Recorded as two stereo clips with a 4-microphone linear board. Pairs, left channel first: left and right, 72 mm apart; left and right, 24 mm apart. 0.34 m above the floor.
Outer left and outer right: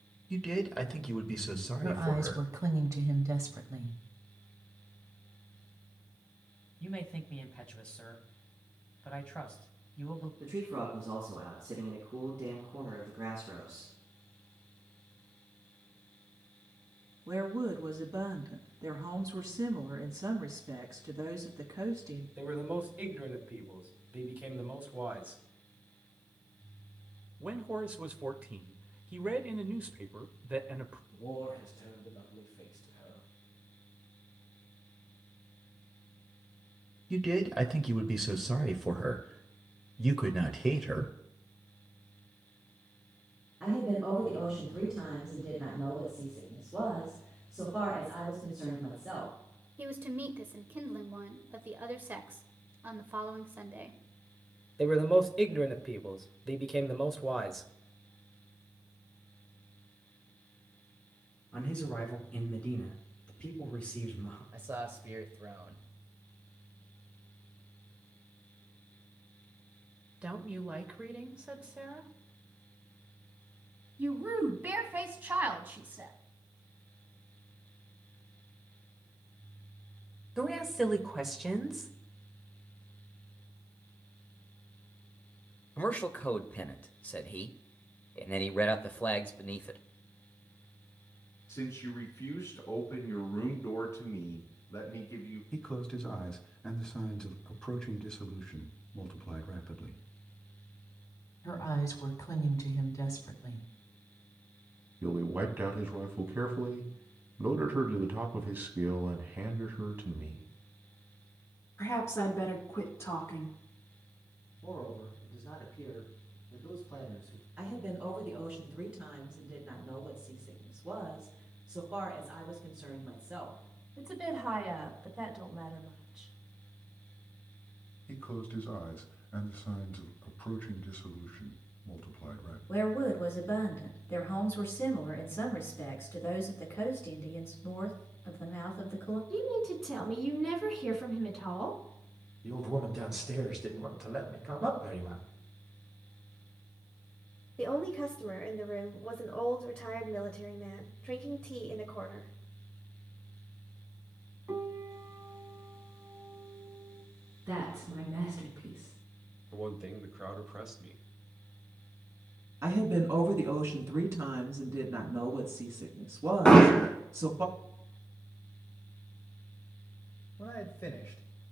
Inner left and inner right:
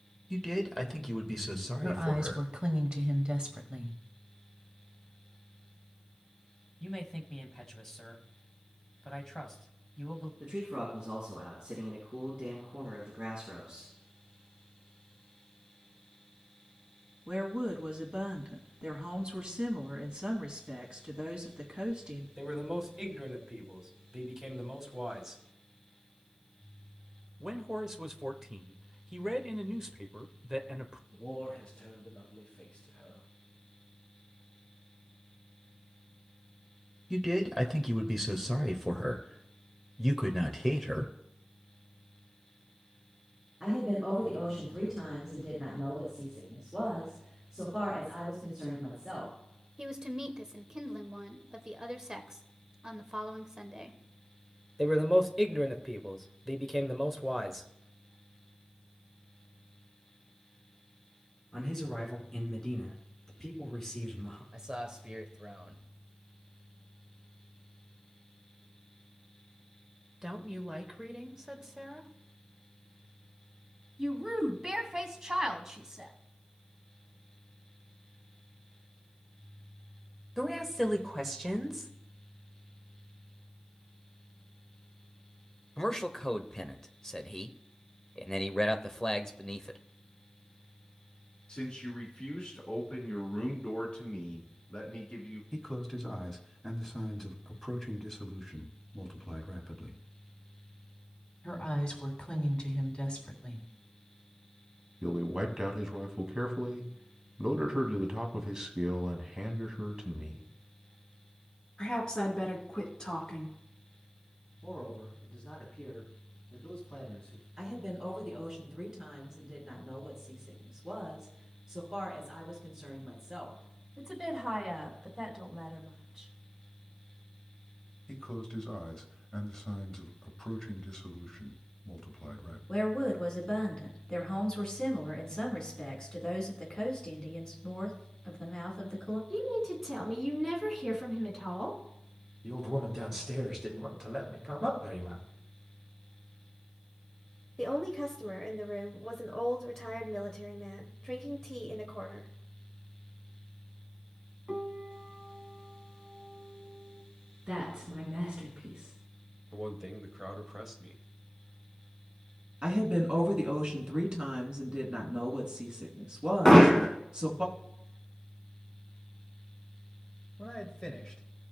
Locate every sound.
0.3 s a man speaking: 5° left (ahead or behind), 1.5 m; by 2.4 s 10° left (ahead or behind), 1.5 m
1.8 s a woman speaking: 50° right (ahead or behind), 1.8 m
6.8 s a man speaking: 15° left (ahead or behind), 1.9 m
10.4 s a man speaking: 30° right (ahead or behind), 3.5 m
17.3 s a woman speaking: 55° right (ahead or behind), 2.5 m
22.4 s a man speaking: 20° right (ahead or behind), 2 m
27.4 s a man speaking: 20° right (ahead or behind), 0.8 m
31.1 s a man speaking: 55° left (ahead or behind), 4 m
37.1 s a man speaking: 5° right (ahead or behind), 1.0 m
43.6 s a woman speaking: 5° right (ahead or behind), 4.5 m
49.8 s a woman speaking: 30° right (ahead or behind), 1.1 m
54.8 s a man speaking: centre (ahead or behind), 1.0 m
61.5 s a man speaking: 15° left (ahead or behind), 4 m
64.5 s a man speaking: 35° right (ahead or behind), 1.1 m
70.2 s a woman speaking: 15° right (ahead or behind), 1.4 m
74.0 s a woman speaking: 25° right (ahead or behind), 2.5 m
80.4 s a woman speaking: 5° right (ahead or behind), 1.4 m
85.8 s a man speaking: 20° left (ahead or behind), 0.9 m
91.5 s a man speaking: 45° left (ahead or behind), 4 m
95.5 s a man speaking: 10° left (ahead or behind), 1.7 m
101.4 s a woman speaking: 50° left (ahead or behind), 3 m
105.0 s a man speaking: 30° right (ahead or behind), 2 m
111.8 s a woman speaking: 40° left (ahead or behind), 4.5 m
114.6 s a man speaking: 35° left (ahead or behind), 3 m
117.6 s a woman speaking: 15° right (ahead or behind), 5.5 m
124.0 s a woman speaking: 10° right (ahead or behind), 2 m
128.1 s a man speaking: 25° left (ahead or behind), 2 m
132.7 s a woman speaking: 35° left (ahead or behind), 4 m
139.3 s a woman speaking: centre (ahead or behind), 3.5 m
142.4 s a man speaking: 5° right (ahead or behind), 5.5 m
147.6 s a woman speaking: 15° left (ahead or behind), 1.2 m
154.5 s a piano: 40° right (ahead or behind), 1.2 m
157.5 s a woman speaking: 25° right (ahead or behind), 4 m
159.5 s a man speaking: 10° right (ahead or behind), 1.8 m
162.6 s a woman speaking: 40° right (ahead or behind), 3.5 m
166.4 s hammering: 10° left (ahead or behind), 2 m
170.4 s a man speaking: 40° left (ahead or behind), 1.6 m